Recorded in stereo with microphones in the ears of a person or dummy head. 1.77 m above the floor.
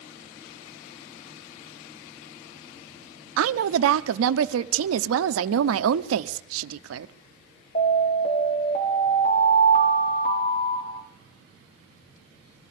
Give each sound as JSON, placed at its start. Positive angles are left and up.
{"t": 3.4, "sound": "a woman speaking", "side_deg": -85, "distance_m": 0.9}
{"t": 7.8, "sound": "an alarm", "side_deg": 35, "distance_m": 3.0}